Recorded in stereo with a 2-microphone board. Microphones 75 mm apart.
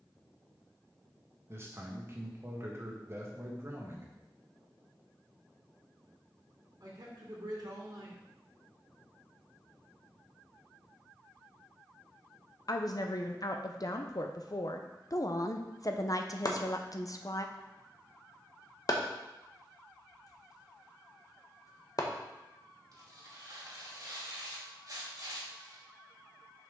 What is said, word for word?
This time, King plotted her death by drowning. I kept to the bridge all night. I was never even out of Downport before. Go on, said the knight to his reluctant squire.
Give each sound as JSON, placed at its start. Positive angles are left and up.
{"t": 1.5, "sound": "a man speaking", "side_deg": -35, "distance_m": 1.6}
{"t": 6.8, "sound": "a man speaking", "side_deg": -50, "distance_m": 2.5}
{"t": 12.7, "sound": "a woman speaking", "side_deg": 55, "distance_m": 0.5}
{"t": 15.1, "sound": "a woman speaking", "side_deg": 45, "distance_m": 0.7}
{"t": 16.4, "sound": "chopping", "side_deg": 50, "distance_m": 0.9}
{"t": 22.9, "sound": "tearing paper", "side_deg": -50, "distance_m": 2.5}